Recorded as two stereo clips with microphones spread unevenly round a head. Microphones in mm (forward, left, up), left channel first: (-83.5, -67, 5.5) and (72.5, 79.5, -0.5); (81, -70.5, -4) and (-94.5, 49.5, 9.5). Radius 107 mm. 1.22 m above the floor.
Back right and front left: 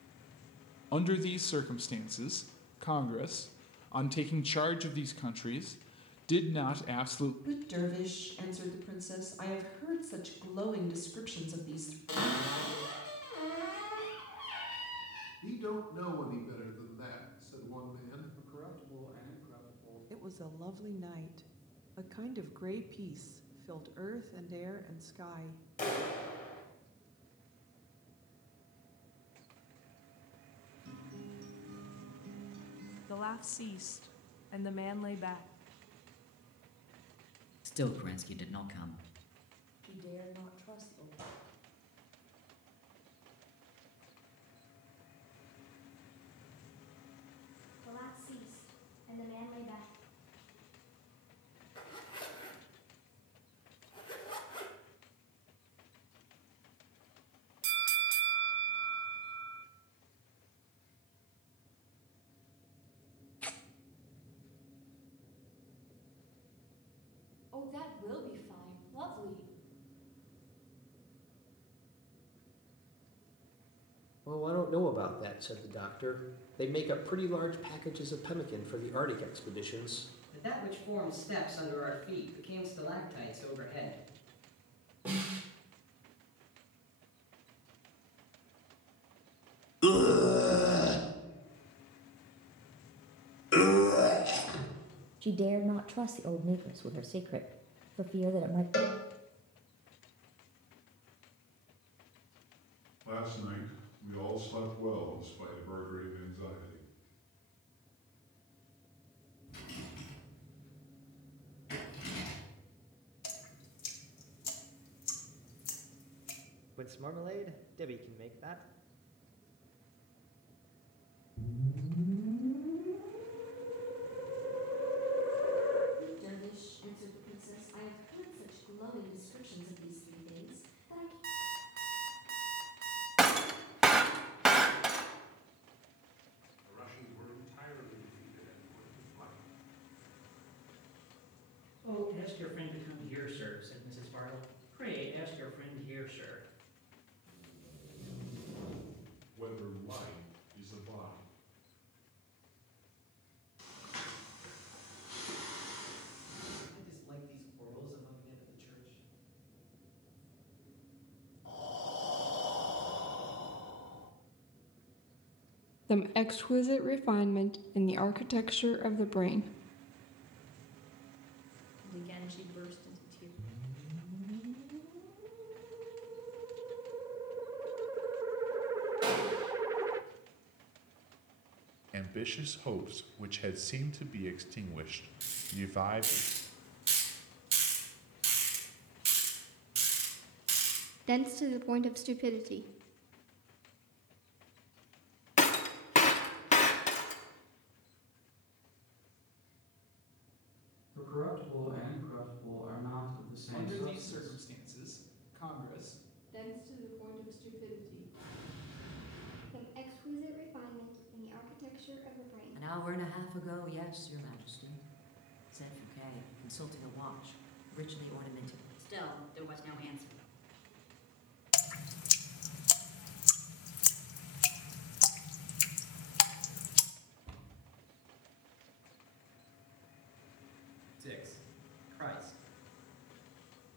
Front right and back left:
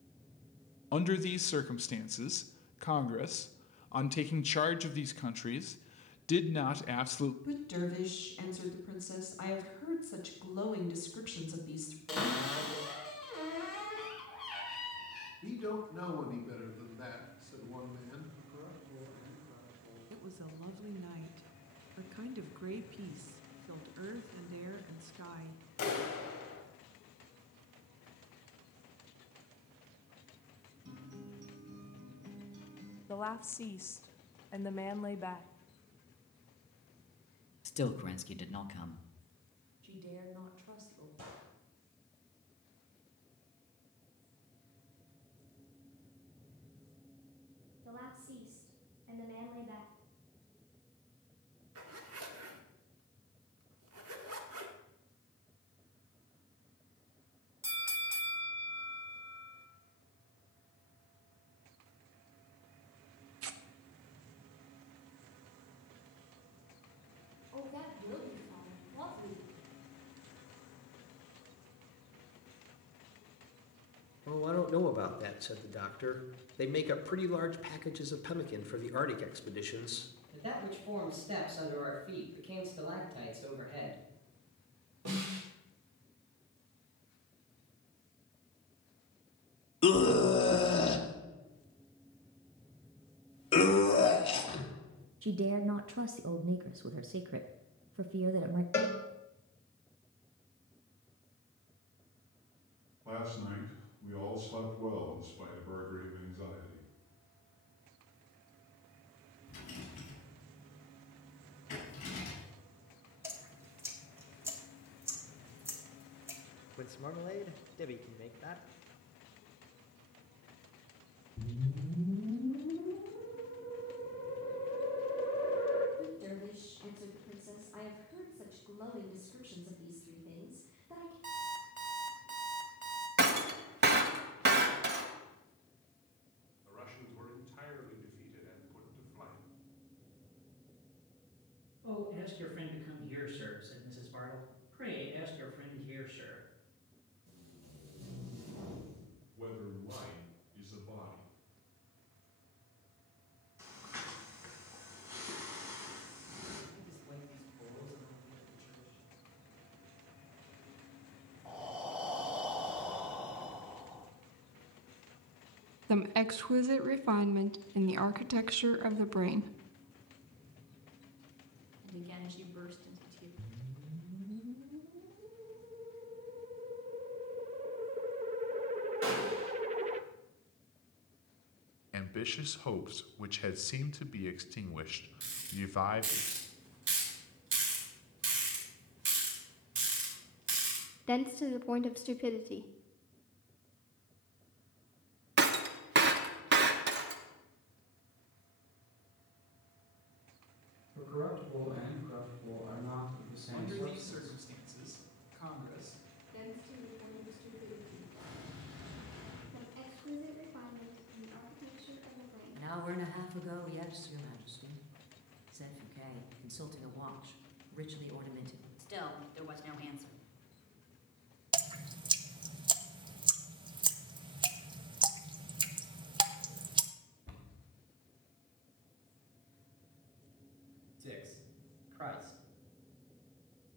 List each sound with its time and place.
0.9 s a man speaking: 80° right, 0.6 m
7.4 s a woman speaking: 75° right, 2.0 m
12.1 s a cupboard door: 125° right, 3.5 m
15.4 s a man speaking: 125° right, 2.5 m
18.4 s a man speaking: 145° left, 4 m
20.1 s a woman speaking: 115° left, 1.0 m
25.8 s a clap: 80° right, 3 m
30.9 s a guitar: 90° left, 4.5 m
33.1 s a woman speaking: 110° right, 0.6 m
37.6 s a man speaking: 95° right, 1.0 m
39.8 s a woman speaking: 150° left, 2.5 m
41.2 s a gunshot: 120° left, 5.5 m
47.9 s a woman speaking: 170° right, 1.7 m
51.8 s a zipper: 155° left, 1.6 m
57.6 s a bell: 65° left, 0.8 m
63.4 s tearing paper: 140° left, 0.7 m
67.5 s a woman speaking: 135° left, 4 m
74.3 s a man speaking: 70° right, 1.3 m
80.3 s a man speaking: 150° right, 6.5 m
85.0 s a snare drum: 125° left, 4 m
89.8 s a scream: 100° right, 1.9 m
95.2 s a woman speaking: 110° left, 0.6 m
98.7 s a cowbell: 115° right, 3 m
103.0 s a man speaking: 140° right, 5.5 m
109.5 s a rattle: 90° right, 7.5 m
113.2 s dripping: 135° right, 1.8 m
116.8 s a man speaking: 5° right, 0.7 m
121.4 s a whoosh: 105° right, 3 m
126.0 s a woman speaking: 135° right, 2.5 m
131.2 s an alarm clock: 90° left, 2.5 m
133.2 s breaking glass: 130° left, 1.4 m
136.7 s a man speaking: 120° right, 5.5 m
141.8 s a man speaking: straight behind, 5.5 m
147.3 s tape being pulled: 135° left, 6.5 m
149.3 s a man speaking: 115° left, 5 m
153.6 s breathing: 140° right, 3 m
156.7 s a man speaking: 110° right, 7.5 m
161.4 s breathing: 135° right, 1.1 m
165.9 s a woman speaking: 160° left, 0.6 m
171.8 s a woman speaking: 165° left, 2 m
173.4 s a whoosh: 105° left, 0.6 m
179.0 s a gunshot: 110° left, 2 m
181.9 s a man speaking: 15° right, 0.7 m
185.2 s a rattle: 105° left, 4.5 m
191.1 s a woman speaking: 40° left, 0.7 m
195.4 s breaking glass: 170° left, 1.0 m
200.9 s a man speaking: 150° right, 6.5 m
203.5 s a man speaking: 160° left, 3 m
206.3 s a woman speaking: 155° left, 4 m
208.1 s an explosion: 140° right, 8 m
209.5 s a woman speaking: 105° left, 2.5 m
212.6 s a woman speaking: 170° right, 1.8 m
218.8 s a woman speaking: 85° right, 2.5 m
221.5 s dripping: 145° right, 0.5 m
227.3 s a cupboard door: 105° left, 2 m
231.0 s a man speaking: 85° left, 3 m